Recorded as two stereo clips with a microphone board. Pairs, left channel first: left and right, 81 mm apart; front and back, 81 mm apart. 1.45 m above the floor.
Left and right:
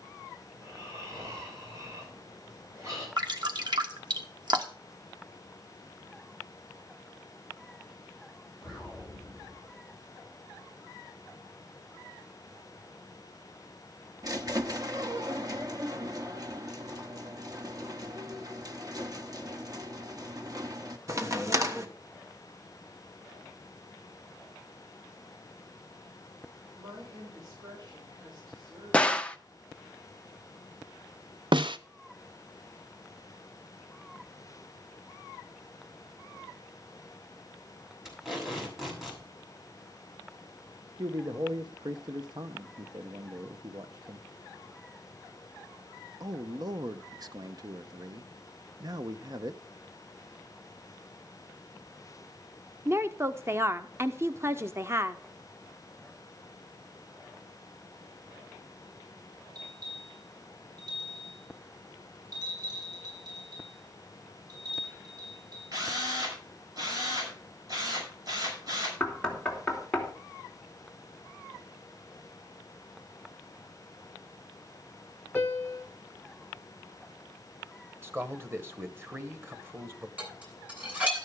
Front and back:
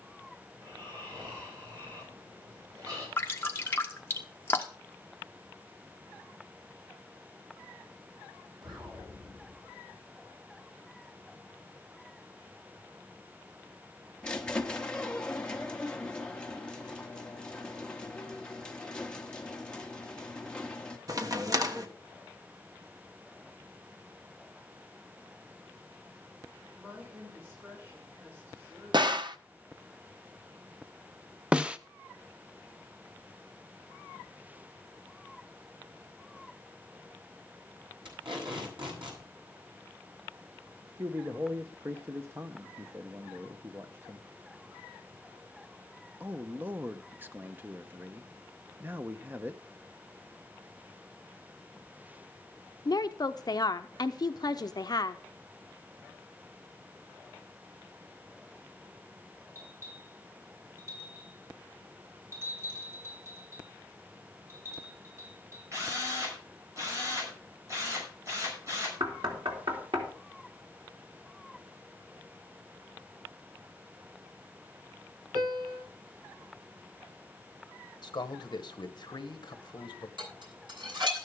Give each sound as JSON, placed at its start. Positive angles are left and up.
{"t": 0.5, "sound": "snoring", "azimuth_deg": -140, "distance_m": 7.5}
{"t": 3.2, "sound": "dripping", "azimuth_deg": -60, "distance_m": 1.4}
{"t": 8.6, "sound": "an explosion", "azimuth_deg": -165, "distance_m": 9.0}
{"t": 14.2, "sound": "a squeak", "azimuth_deg": -75, "distance_m": 1.1}
{"t": 21.1, "sound": "a crack", "azimuth_deg": -140, "distance_m": 1.3}
{"t": 26.8, "sound": "a woman speaking", "azimuth_deg": -120, "distance_m": 6.5}
{"t": 28.9, "sound": "a gunshot", "azimuth_deg": 165, "distance_m": 0.7}
{"t": 31.5, "sound": "a snare drum", "azimuth_deg": -105, "distance_m": 0.5}
{"t": 38.0, "sound": "tape being pulled", "azimuth_deg": -175, "distance_m": 7.0}
{"t": 41.0, "sound": "a man speaking", "azimuth_deg": -120, "distance_m": 0.9}
{"t": 46.2, "sound": "a man speaking", "azimuth_deg": -115, "distance_m": 0.7}
{"t": 52.9, "sound": "a woman speaking", "azimuth_deg": -35, "distance_m": 0.6}
{"t": 59.5, "sound": "a bell", "azimuth_deg": -125, "distance_m": 7.5}
{"t": 65.7, "sound": "a drill", "azimuth_deg": -130, "distance_m": 6.0}
{"t": 69.0, "sound": "knocking", "azimuth_deg": 170, "distance_m": 3.0}
{"t": 75.3, "sound": "a piano", "azimuth_deg": 150, "distance_m": 1.1}
{"t": 78.0, "sound": "a man speaking", "azimuth_deg": -30, "distance_m": 1.2}
{"t": 80.2, "sound": "dishes clattering", "azimuth_deg": -160, "distance_m": 9.5}